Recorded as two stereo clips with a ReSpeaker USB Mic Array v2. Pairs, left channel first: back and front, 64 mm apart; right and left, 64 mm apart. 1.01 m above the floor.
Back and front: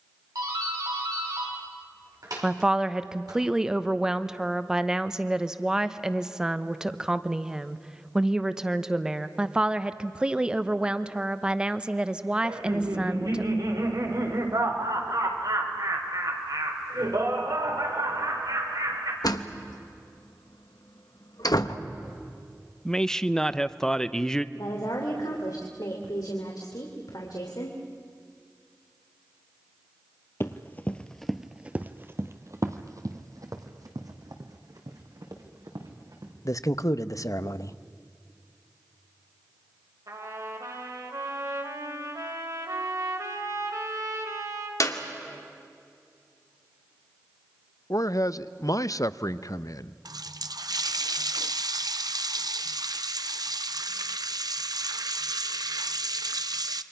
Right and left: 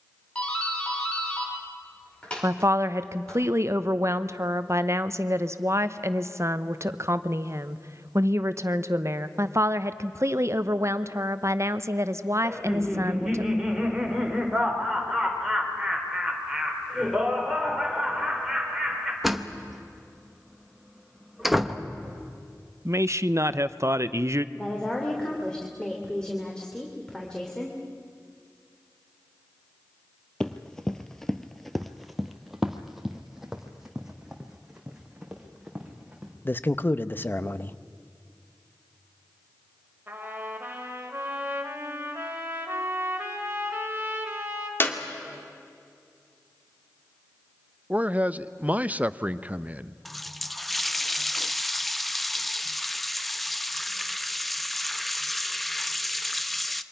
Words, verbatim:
My father had completely overwhelmed her by announcing that his wife and his son were to accompany him when he returned to America. My father had completely overwhelmed her by announcing that his wife and his son were to... May she not have thought it easier? That is already accomplished, may it please your majesty, replied Jason. This concluded the ceremony. Where has my suffering come in?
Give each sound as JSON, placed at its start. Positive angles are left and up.
{"t": 0.3, "sound": "a doorbell", "azimuth_deg": -20, "distance_m": 5.0}
{"t": 2.4, "sound": "a woman speaking", "azimuth_deg": 75, "distance_m": 0.9}
{"t": 9.4, "sound": "a woman speaking", "azimuth_deg": 70, "distance_m": 0.7}
{"t": 12.4, "sound": "laughter", "azimuth_deg": 5, "distance_m": 4.5}
{"t": 19.2, "sound": "a door slam", "azimuth_deg": 175, "distance_m": 1.0}
{"t": 22.9, "sound": "a man speaking", "azimuth_deg": 100, "distance_m": 0.6}
{"t": 24.6, "sound": "a woman speaking", "azimuth_deg": -170, "distance_m": 2.5}
{"t": 30.4, "sound": "running footsteps", "azimuth_deg": -165, "distance_m": 1.3}
{"t": 36.5, "sound": "a man speaking", "azimuth_deg": -150, "distance_m": 0.7}
{"t": 40.1, "sound": "a trumpet", "azimuth_deg": 25, "distance_m": 3.0}
{"t": 44.8, "sound": "a clap", "azimuth_deg": -145, "distance_m": 2.0}
{"t": 47.9, "sound": "a man speaking", "azimuth_deg": 155, "distance_m": 0.6}
{"t": 50.0, "sound": "a running tap", "azimuth_deg": -5, "distance_m": 0.7}